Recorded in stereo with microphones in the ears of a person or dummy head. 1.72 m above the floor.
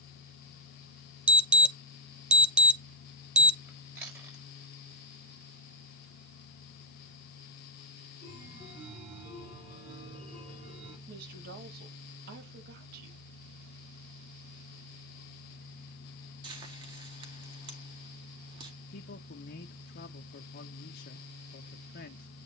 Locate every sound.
1.3 s an alarm: 10° right (ahead or behind), 0.8 m
3.7 s chewing: 20° right (ahead or behind), 4.5 m
8.2 s a chime: 35° right (ahead or behind), 6 m
11.1 s a woman speaking: 55° right (ahead or behind), 2 m
16.4 s frying: 30° right (ahead or behind), 2.0 m
18.9 s a man speaking: 45° left (ahead or behind), 0.7 m